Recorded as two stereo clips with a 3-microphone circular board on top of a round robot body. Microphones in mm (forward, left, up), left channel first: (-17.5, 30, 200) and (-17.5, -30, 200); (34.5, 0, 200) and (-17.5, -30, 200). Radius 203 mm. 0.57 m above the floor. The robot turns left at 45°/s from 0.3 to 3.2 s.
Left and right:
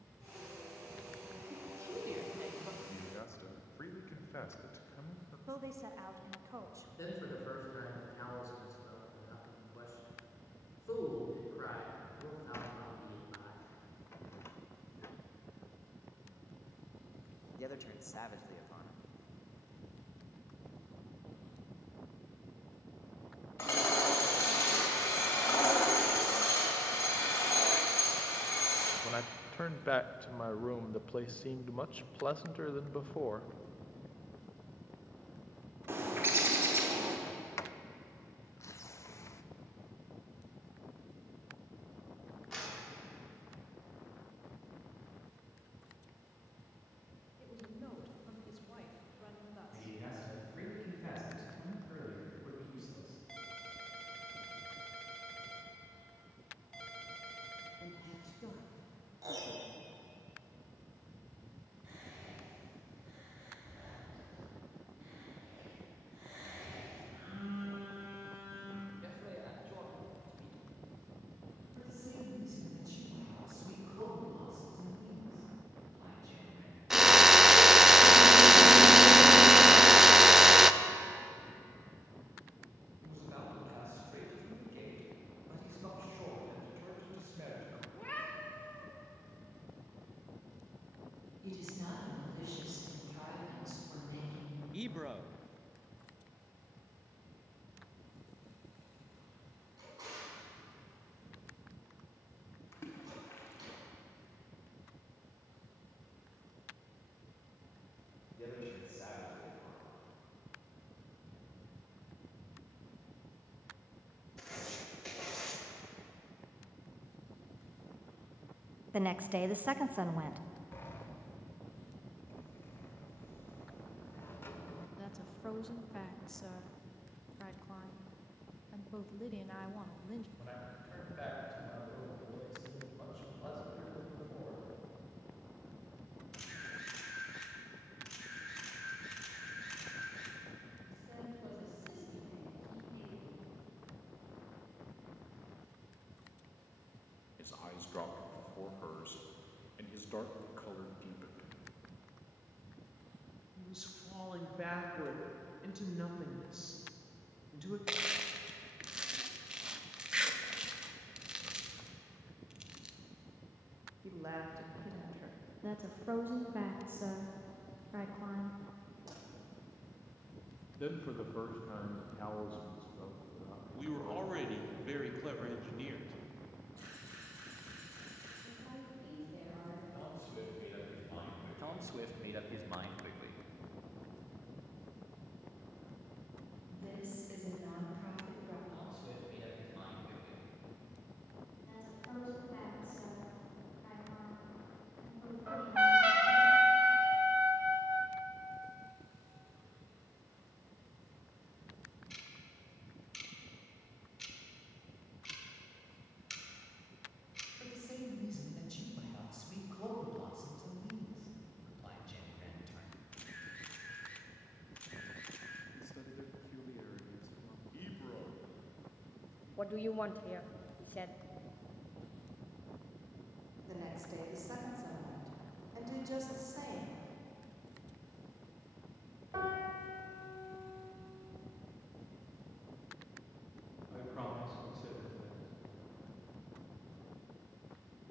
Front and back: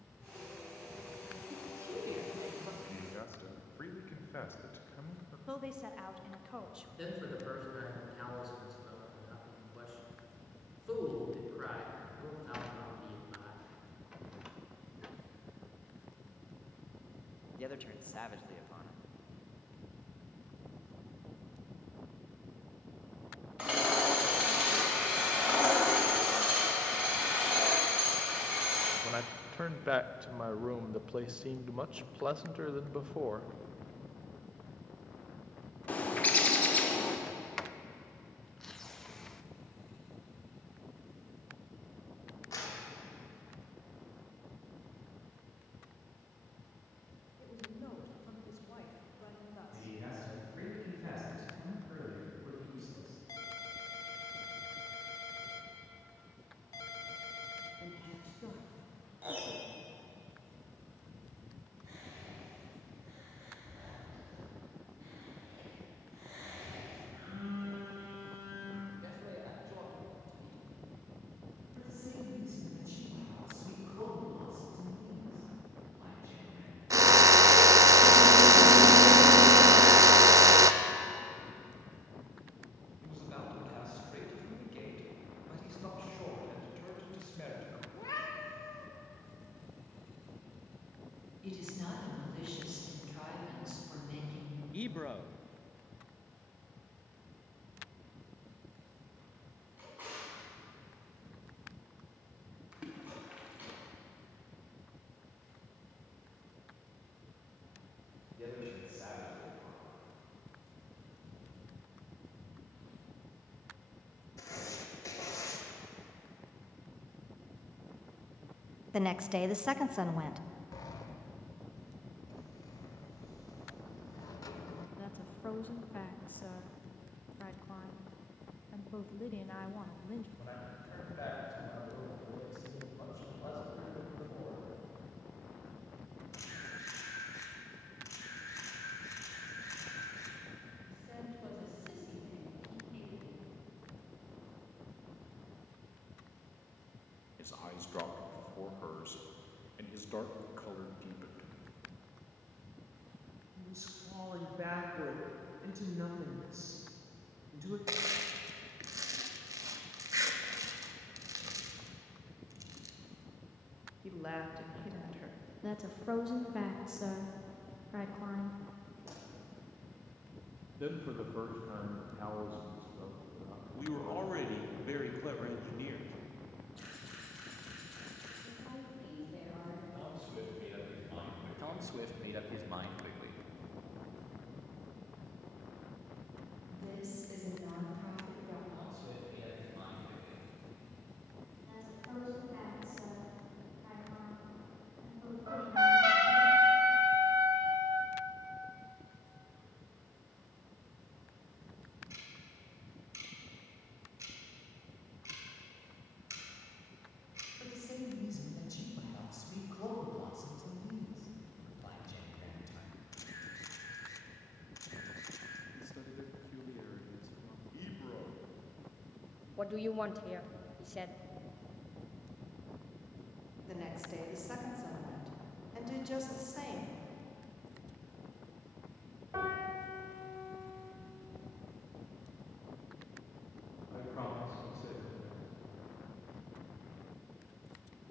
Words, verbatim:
The Augusta freely confessed that to come into the... So they set out in a coach. Then for the first time the talismans felt could not be questioned. Fool, it cried, wilt thou not be alive? The other turned savagely upon him. When I turned back to my room, the place seemed much pleasanter than before. It was a note from his wife, running thus. The Augusta freely confessed that to come earlier would be useless. And half startled. For the same reason that you brought sweet cocoa blossoms and wings. Why, gentlemen? He was about to pass straight through the gate, but he stopped short and turned dismayed. It is not a malicious contrivance for making you... Ebro! The other turned savagely upon him. The next day, the second son went. That's a frozen fact, sir, cried Klein. And both Liddy and I want to lynch. When I turned back to my room, the place seemed much pleasanter than before. Said 'twas a sissy thing to keep you. His eyes dropped before hers, and his dark color deepened. He was falling backward into nothingness, into a... He laughed and hit at her. That's a frozen fact, sir, cried Klein. Then for the first time the talismans felt could not be... We were already very clever engineers. If I think they are... Tom Swift made up his mind quickly. Tom Swift made up his mind quickly. This is a non-profit drug. Tom Swift made up his mind quickly. That's a frozen fact, sir, cried Klein. And both Liddy and I... For the same reason that you brought sweet clover blossoms and wings, replied Jenny Grandtime. He studied their peculiarities from a... Ebro! What do you want here? He said. The next day the second son went, and did just the same. I promise, he said to them.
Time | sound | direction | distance
1.5 | a woman speaking | 105° right | 2.0 m
2.8 | a man speaking | 85° left | 1.3 m
5.5 | a woman speaking | 75° right | 1.2 m
7.0 | a man speaking | 125° left | 3.5 m
12.5 | a sliding door | 135° left | 0.7 m
17.6 | a man speaking | 90° left | 0.8 m
23.6 | hammering | 140° left | 2.5 m
29.0 | a man speaking | 150° left | 0.6 m
35.9 | a bird | 35° right | 0.9 m
37.3 | a sliding door | 110° left | 0.6 m
42.5 | a clap | 5° left | 3 m
47.4 | a woman speaking | straight ahead | 2 m
49.7 | a man speaking | 165° right | 5.5 m
53.3 | a ringtone | 10° left | 0.7 m
57.8 | a man speaking | 90° left | 1.6 m
59.2 | a piano | 90° right | 1.9 m
61.8 | whispering | 155° right | 4 m
67.1 | a phone buzzing | 135° right | 2.5 m
69.0 | a man speaking | 155° right | 3 m
71.8 | a man speaking | 110° right | 6 m
76.9 | a drill | 170° right | 0.5 m
83.0 | a man speaking | 45° right | 3.5 m
87.9 | a cat meowing | 25° left | 1.0 m
91.4 | a woman speaking | 70° right | 4 m
94.7 | a man speaking | 15° right | 0.7 m
99.8 | a drawer | 90° right | 3.5 m
102.7 | a splash | 135° left | 1.7 m
108.4 | a man speaking | 150° left | 2.5 m
114.4 | writing | 10° left | 1.6 m
118.9 | a woman speaking | 95° right | 0.7 m
120.7 | a sliding door | 40° left | 0.7 m
125.0 | a woman speaking | 15° left | 0.9 m
130.4 | a man speaking | straight ahead | 4 m
136.3 | a camera shutter | 10° left | 1.9 m
140.9 | a woman speaking | 75° right | 3.5 m
147.4 | a man speaking | 55° left | 1.5 m
153.6 | a woman speaking | 165° right | 1.5 m
157.9 | crushing | 165° right | 1.0 m
164.0 | a woman speaking | 80° right | 1.0 m
165.6 | a woman speaking | 80° right | 1.2 m
169.1 | a pop | 105° right | 2.5 m
170.8 | a man speaking | 155° left | 0.9 m
173.8 | a man speaking | 5° right | 1.6 m
176.8 | a camera shutter | 60° right | 4.5 m
178.4 | a woman speaking | 55° right | 4 m
179.9 | a man speaking | 140° left | 4 m
181.6 | a man speaking | 125° right | 1.3 m
186.7 | a woman speaking | 145° right | 3.5 m
188.7 | a man speaking | 165° right | 3.5 m
191.7 | a woman speaking | 155° left | 5 m
195.5 | a trumpet | 155° right | 1.0 m
202.1 | ticking | 175° left | 1.6 m
207.6 | a man speaking | 5° left | 3.5 m
213.1 | a camera shutter | 25° left | 0.9 m
215.8 | a man speaking | 60° left | 1.3 m
217.7 | a man speaking | 45° left | 1.6 m
219.6 | a woman speaking | 125° left | 0.8 m
223.7 | a woman speaking | 70° right | 2.0 m
229.3 | a piano | 115° right | 1.8 m
233.9 | a man speaking | straight ahead | 2.5 m